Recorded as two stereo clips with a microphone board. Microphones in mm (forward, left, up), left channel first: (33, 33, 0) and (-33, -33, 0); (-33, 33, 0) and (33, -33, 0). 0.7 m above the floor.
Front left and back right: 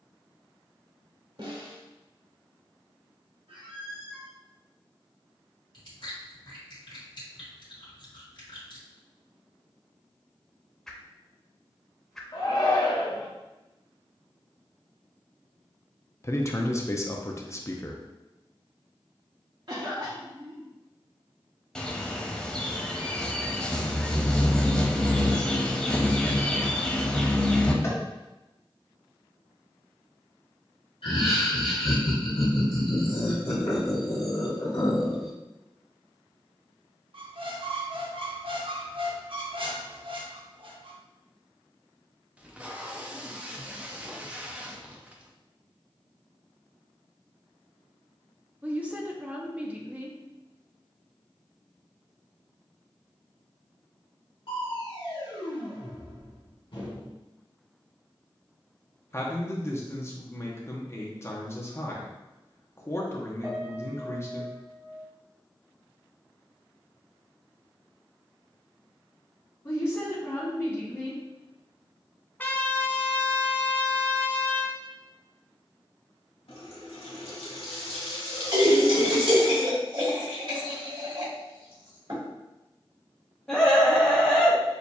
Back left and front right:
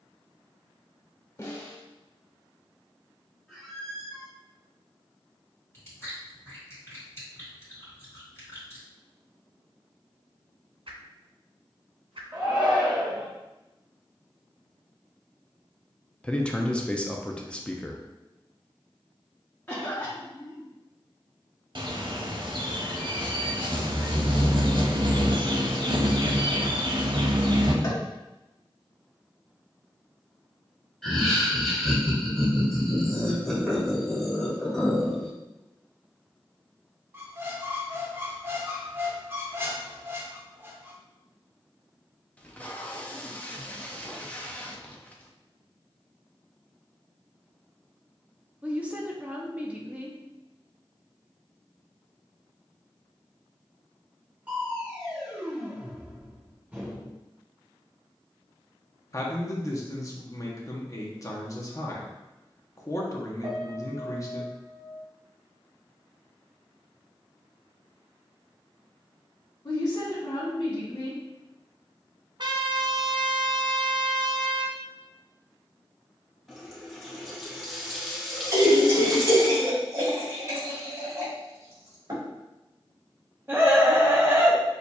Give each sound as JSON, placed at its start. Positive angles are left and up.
{"t": 1.4, "sound": "a snare drum", "azimuth_deg": -165, "distance_m": 1.3}
{"t": 3.5, "sound": "a squeak", "azimuth_deg": -135, "distance_m": 1.8}
{"t": 5.7, "sound": "chewing", "azimuth_deg": 75, "distance_m": 2.0}
{"t": 10.9, "sound": "a whoosh", "azimuth_deg": -40, "distance_m": 0.7}
{"t": 12.3, "sound": "a shout", "azimuth_deg": 20, "distance_m": 1.0}
{"t": 16.2, "sound": "a man speaking", "azimuth_deg": 65, "distance_m": 0.6}
{"t": 19.7, "sound": "a cough", "azimuth_deg": -155, "distance_m": 1.1}
{"t": 21.8, "sound": "a bird", "azimuth_deg": -35, "distance_m": 0.7}
{"t": 27.8, "sound": "tapping", "azimuth_deg": 100, "distance_m": 1.3}
{"t": 31.0, "sound": "laughter", "azimuth_deg": 50, "distance_m": 2.0}
{"t": 37.1, "sound": "a squeak", "azimuth_deg": -110, "distance_m": 0.7}
{"t": 42.4, "sound": "tape being pulled", "azimuth_deg": 180, "distance_m": 0.6}
{"t": 48.6, "sound": "a woman speaking", "azimuth_deg": -90, "distance_m": 0.7}
{"t": 54.5, "sound": "crushing", "azimuth_deg": 30, "distance_m": 1.7}
{"t": 59.1, "sound": "a man speaking", "azimuth_deg": 95, "distance_m": 1.0}
{"t": 63.4, "sound": "a piano", "azimuth_deg": -90, "distance_m": 1.9}
{"t": 69.7, "sound": "a woman speaking", "azimuth_deg": 100, "distance_m": 1.2}
{"t": 72.4, "sound": "a trumpet", "azimuth_deg": -20, "distance_m": 1.1}
{"t": 76.5, "sound": "a running tap", "azimuth_deg": 45, "distance_m": 2.0}
{"t": 78.5, "sound": "a splash", "azimuth_deg": -100, "distance_m": 2.0}
{"t": 83.5, "sound": "a scream", "azimuth_deg": -30, "distance_m": 1.0}